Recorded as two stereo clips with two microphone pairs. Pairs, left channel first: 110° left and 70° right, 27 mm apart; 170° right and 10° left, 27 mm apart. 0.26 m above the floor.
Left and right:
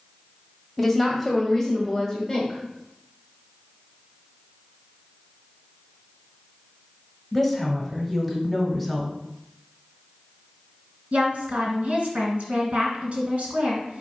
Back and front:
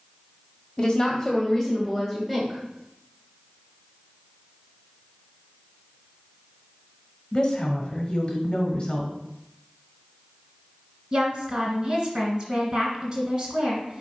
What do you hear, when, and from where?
0.8 s a woman speaking: 170° right, 1.4 m; by 2.6 s 80° left, 1.4 m
7.3 s a woman speaking: straight behind, 1.5 m
11.1 s a woman speaking: 45° right, 1.8 m